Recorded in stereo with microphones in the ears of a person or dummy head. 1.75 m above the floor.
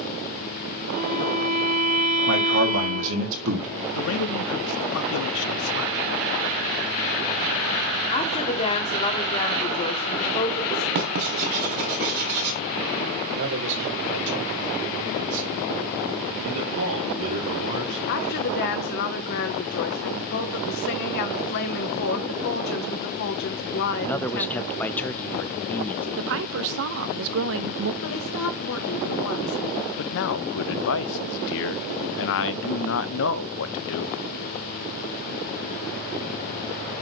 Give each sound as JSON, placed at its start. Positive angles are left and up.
{"t": 0.9, "sound": "a violin", "side_deg": -50, "distance_m": 4.5}
{"t": 2.3, "sound": "a man speaking", "side_deg": -70, "distance_m": 3.0}
{"t": 4.0, "sound": "a man speaking", "side_deg": 70, "distance_m": 0.6}
{"t": 8.1, "sound": "a woman speaking", "side_deg": 30, "distance_m": 1.9}
{"t": 10.9, "sound": "writing", "side_deg": -50, "distance_m": 4.5}
{"t": 13.3, "sound": "a man speaking", "side_deg": -60, "distance_m": 5.0}
{"t": 16.4, "sound": "a man speaking", "side_deg": -85, "distance_m": 6.0}
{"t": 18.1, "sound": "a woman speaking", "side_deg": 50, "distance_m": 1.6}
{"t": 24.0, "sound": "a man speaking", "side_deg": 5, "distance_m": 0.5}
{"t": 26.2, "sound": "a woman speaking", "side_deg": -70, "distance_m": 0.9}
{"t": 28.0, "sound": "a woman speaking", "side_deg": 85, "distance_m": 2.0}
{"t": 30.0, "sound": "a man speaking", "side_deg": 60, "distance_m": 0.7}